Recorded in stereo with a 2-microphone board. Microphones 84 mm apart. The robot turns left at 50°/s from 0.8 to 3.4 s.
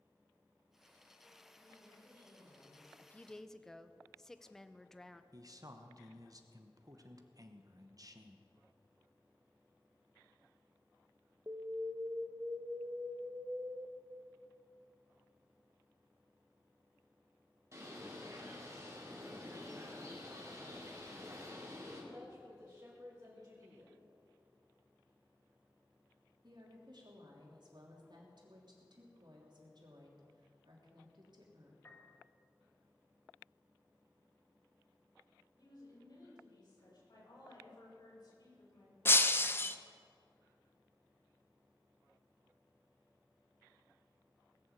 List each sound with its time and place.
1.6 s a woman speaking: 145° right, 7 m; by 2.9 s 150° left, 7 m
3.0 s a woman speaking: 25° left (ahead or behind), 0.7 m; by 5.2 s 5° left (ahead or behind), 0.7 m
5.3 s a man speaking: 45° right (ahead or behind), 1.0 m
11.5 s an alarm: 35° right (ahead or behind), 0.8 m
17.7 s a bird: 35° right (ahead or behind), 4 m
22.1 s a woman speaking: 45° right (ahead or behind), 4.5 m
26.4 s a woman speaking: 60° right (ahead or behind), 3 m
31.8 s a piano: 30° left (ahead or behind), 3.5 m
35.6 s a woman speaking: 55° left (ahead or behind), 6.5 m
39.0 s breaking glass: 25° left (ahead or behind), 0.6 m